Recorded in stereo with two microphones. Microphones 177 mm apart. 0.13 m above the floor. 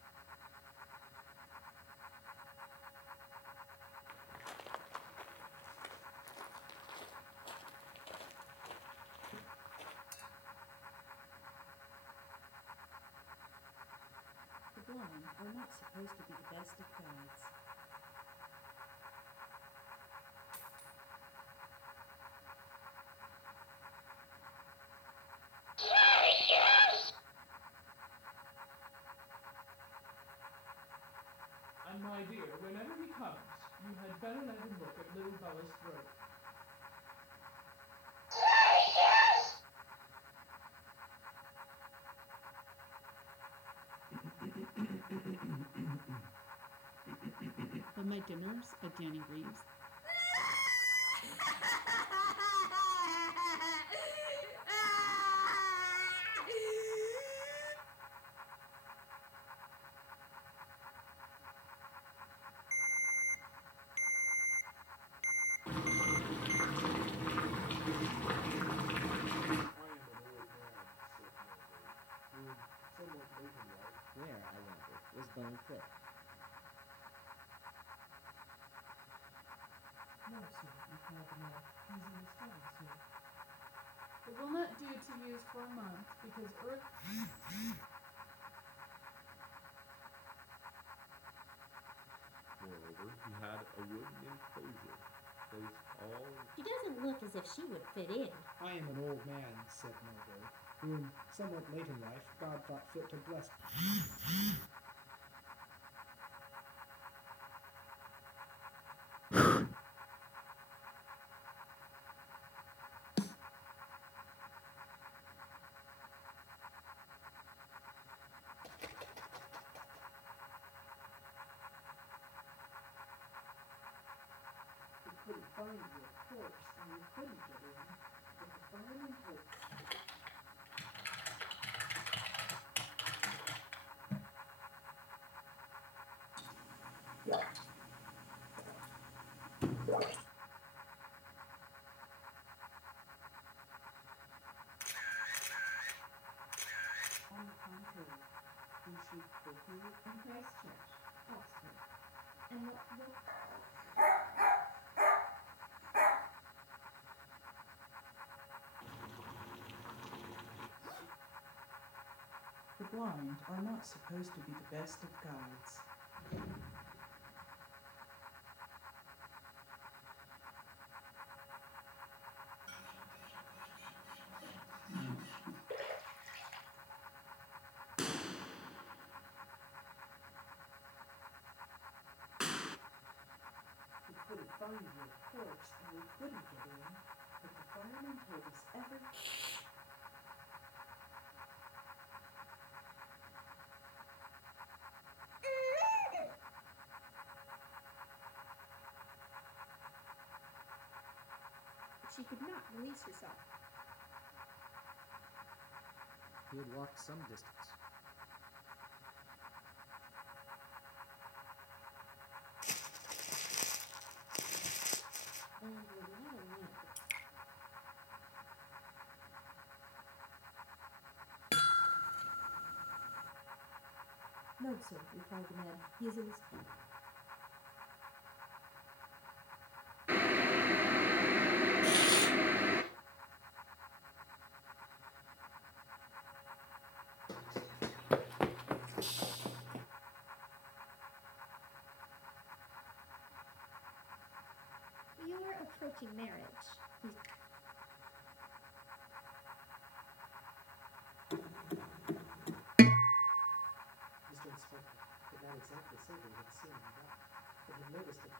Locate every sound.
4.1 s footsteps: 10° right (ahead or behind), 1.8 m; by 10.0 s 40° left (ahead or behind), 4.5 m
10.1 s a clink: 55° right (ahead or behind), 1.9 m
14.8 s a woman speaking: 30° left (ahead or behind), 3 m
20.5 s a dropped coin: 5° left (ahead or behind), 8 m
25.8 s a scream: 30° left (ahead or behind), 1.2 m
31.8 s a woman speaking: 5° right (ahead or behind), 6.5 m
38.3 s a scream: 15° right (ahead or behind), 6.5 m
44.1 s a cough: 5° left (ahead or behind), 3 m
48.0 s a woman speaking: 35° right (ahead or behind), 1.6 m
50.0 s crying: 15° left (ahead or behind), 1.6 m
62.7 s a ringtone: 35° left (ahead or behind), 0.6 m
65.7 s boiling: 10° left (ahead or behind), 4 m
69.8 s a man speaking: 45° right (ahead or behind), 9 m
74.2 s a man speaking: 45° right (ahead or behind), 1.4 m
80.3 s a woman speaking: 60° left (ahead or behind), 4.5 m
84.3 s a woman speaking: 10° right (ahead or behind), 5 m
86.9 s a phone buzzing: 70° left (ahead or behind), 0.9 m
92.6 s a man speaking: 5° right (ahead or behind), 1.8 m
96.6 s a woman speaking: 35° left (ahead or behind), 2.5 m
98.6 s a man speaking: 45° right (ahead or behind), 2.5 m
103.6 s a phone buzzing: 40° right (ahead or behind), 0.9 m
109.3 s breathing: 10° left (ahead or behind), 0.6 m
113.2 s a snare drum: 70° left (ahead or behind), 1.1 m
118.6 s a bird: 45° right (ahead or behind), 9.5 m
125.0 s a woman speaking: 10° right (ahead or behind), 9 m
129.5 s typing on a keyboard: 10° left (ahead or behind), 3 m
136.4 s a pop: 55° right (ahead or behind), 8 m
139.6 s a squeak: 5° left (ahead or behind), 0.6 m
144.8 s a camera shutter: 15° left (ahead or behind), 2.5 m
147.3 s a woman speaking: 20° right (ahead or behind), 6.5 m
150.1 s a woman speaking: 65° right (ahead or behind), 3.5 m
153.3 s a dog barking: 55° right (ahead or behind), 3 m
158.8 s boiling: centre (ahead or behind), 3 m
160.8 s a zipper: 25° left (ahead or behind), 6.5 m
162.8 s a woman speaking: 5° left (ahead or behind), 6.5 m
166.2 s a whoosh: 65° left (ahead or behind), 3 m
172.7 s a bird: 25° right (ahead or behind), 7 m
175.7 s a splash: 55° right (ahead or behind), 4.5 m
178.0 s a pop: 5° right (ahead or behind), 1.3 m
184.1 s a woman speaking: 20° left (ahead or behind), 9 m
189.1 s a hiss: 30° right (ahead or behind), 1.9 m
195.4 s a baby crying: 65° right (ahead or behind), 1.4 m
202.0 s a woman speaking: 15° left (ahead or behind), 2.5 m
206.5 s a man speaking: 20° left (ahead or behind), 1.1 m
212.6 s crumpling: 45° left (ahead or behind), 1.1 m
215.6 s a woman speaking: 30° left (ahead or behind), 4 m
217.0 s dripping: 45° left (ahead or behind), 3.5 m
221.5 s a chime: 35° left (ahead or behind), 1.5 m
224.6 s a woman speaking: 10° right (ahead or behind), 5.5 m
226.5 s a squeak: 30° left (ahead or behind), 9.5 m
230.1 s boiling: 10° right (ahead or behind), 1.9 m
231.8 s a hiss: 20° left (ahead or behind), 1.4 m
237.3 s running footsteps: 20° left (ahead or behind), 1.4 m; by 239.8 s 50° right (ahead or behind), 0.9 m
239.0 s a hiss: 45° right (ahead or behind), 3.5 m
245.2 s a woman speaking: 45° left (ahead or behind), 2.5 m
247.2 s a finger snap: 55° left (ahead or behind), 3.5 m
251.3 s keys jangling: 35° left (ahead or behind), 1.5 m
252.8 s a guitar: 55° right (ahead or behind), 0.7 m
254.3 s a man speaking: 50° right (ahead or behind), 7.5 m